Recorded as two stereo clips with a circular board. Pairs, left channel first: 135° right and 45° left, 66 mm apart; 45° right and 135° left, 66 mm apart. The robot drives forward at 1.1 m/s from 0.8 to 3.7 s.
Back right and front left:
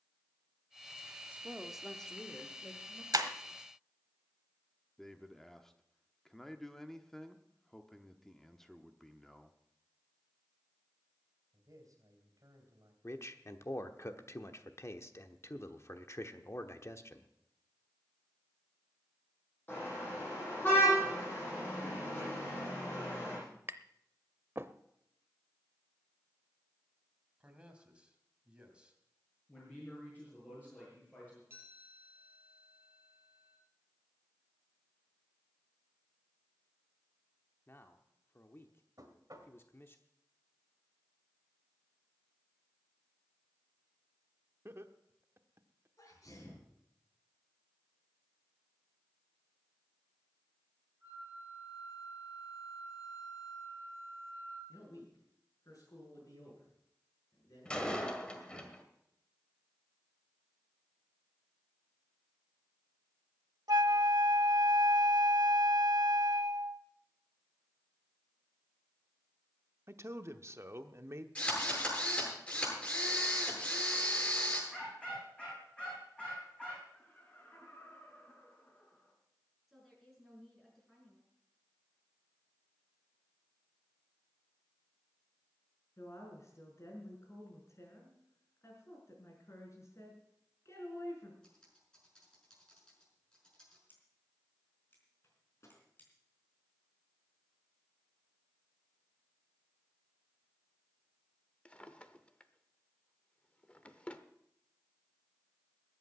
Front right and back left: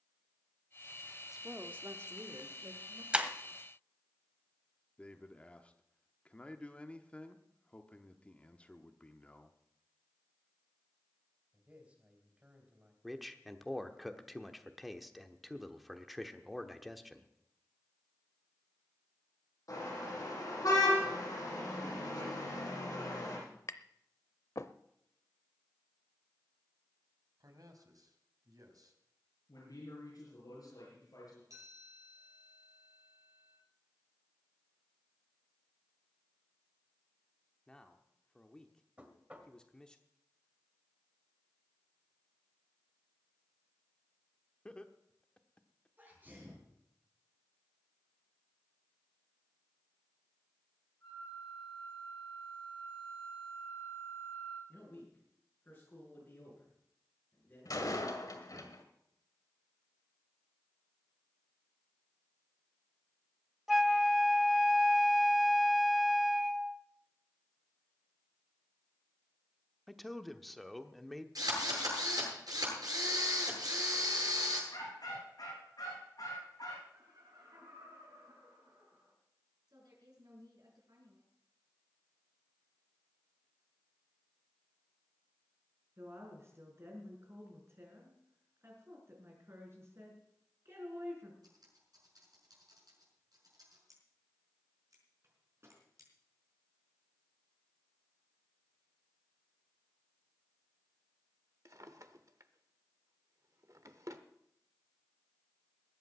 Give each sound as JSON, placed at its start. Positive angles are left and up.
{"t": 1.3, "sound": "a woman speaking", "azimuth_deg": 65, "distance_m": 1.0}
{"t": 3.1, "sound": "breaking glass", "azimuth_deg": 60, "distance_m": 1.0}
{"t": 5.0, "sound": "a man speaking", "azimuth_deg": -65, "distance_m": 1.0}
{"t": 11.5, "sound": "a man speaking", "azimuth_deg": 70, "distance_m": 3.5}
{"t": 13.0, "sound": "a man speaking", "azimuth_deg": -140, "distance_m": 1.0}
{"t": 19.7, "sound": "a car horn", "azimuth_deg": -75, "distance_m": 9.5}
{"t": 23.7, "sound": "tapping", "azimuth_deg": -10, "distance_m": 0.6}
{"t": 27.4, "sound": "a man speaking", "azimuth_deg": 120, "distance_m": 3.0}
{"t": 29.5, "sound": "a man speaking", "azimuth_deg": -70, "distance_m": 6.0}
{"t": 31.5, "sound": "a chime", "azimuth_deg": 100, "distance_m": 6.5}
{"t": 37.7, "sound": "a man speaking", "azimuth_deg": -115, "distance_m": 0.9}
{"t": 39.0, "sound": "knocking", "azimuth_deg": 70, "distance_m": 1.7}
{"t": 44.6, "sound": "laughter", "azimuth_deg": 20, "distance_m": 1.0}
{"t": 46.0, "sound": "a sneeze", "azimuth_deg": -165, "distance_m": 4.0}
{"t": 51.0, "sound": "a flute", "azimuth_deg": -105, "distance_m": 7.5}
{"t": 54.7, "sound": "a man speaking", "azimuth_deg": -100, "distance_m": 8.0}
{"t": 57.6, "sound": "a door slam", "azimuth_deg": -60, "distance_m": 1.8}
{"t": 63.7, "sound": "a flute", "azimuth_deg": 50, "distance_m": 0.6}
{"t": 69.9, "sound": "a man speaking", "azimuth_deg": 45, "distance_m": 0.8}
{"t": 71.3, "sound": "a drill", "azimuth_deg": 150, "distance_m": 8.5}
{"t": 74.7, "sound": "a dog barking", "azimuth_deg": -65, "distance_m": 7.0}
{"t": 76.9, "sound": "laughter", "azimuth_deg": 160, "distance_m": 6.0}
{"t": 79.7, "sound": "a woman speaking", "azimuth_deg": 135, "distance_m": 6.5}
{"t": 86.0, "sound": "a woman speaking", "azimuth_deg": 180, "distance_m": 5.0}
{"t": 91.4, "sound": "typing on a keyboard", "azimuth_deg": 145, "distance_m": 6.5}
{"t": 93.9, "sound": "scissors", "azimuth_deg": 165, "distance_m": 4.5}
{"t": 95.2, "sound": "a microwave", "azimuth_deg": 180, "distance_m": 4.5}
{"t": 101.7, "sound": "a drawer", "azimuth_deg": 155, "distance_m": 0.9}